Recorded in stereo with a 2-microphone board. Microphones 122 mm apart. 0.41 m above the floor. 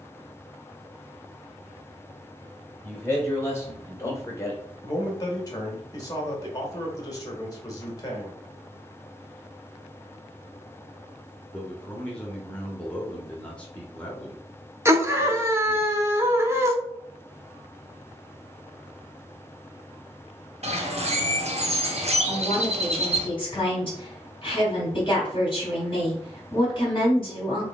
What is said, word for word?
You've had your lesson, and don't forget it. The moment that he turned, he saw that the author of the disturbance was Zhu Tang. Though the cronies on the ground below them did not speak loudly. On one occasion he exclaimed, "Heaven begat virtue in me. What can men do on..."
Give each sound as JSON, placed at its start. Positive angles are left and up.
{"t": 2.8, "sound": "a man speaking", "side_deg": 15, "distance_m": 2.0}
{"t": 4.8, "sound": "a man speaking", "side_deg": 30, "distance_m": 1.6}
{"t": 11.5, "sound": "a man speaking", "side_deg": 10, "distance_m": 1.0}
{"t": 14.8, "sound": "a scream", "side_deg": -20, "distance_m": 0.9}
{"t": 20.6, "sound": "a bird", "side_deg": -60, "distance_m": 0.9}
{"t": 22.3, "sound": "a woman speaking", "side_deg": 40, "distance_m": 2.0}